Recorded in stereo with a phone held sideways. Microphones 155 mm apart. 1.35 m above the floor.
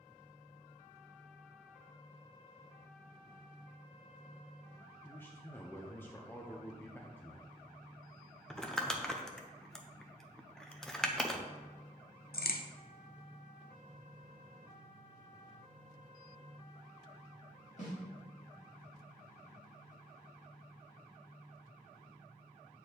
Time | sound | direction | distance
5.0 | a man speaking | 15° left (ahead or behind) | 0.6 m
8.5 | crumpling | 5° left (ahead or behind) | 0.6 m
12.3 | a crack | 80° left | 0.6 m
17.8 | a snare drum | 55° left (ahead or behind) | 3 m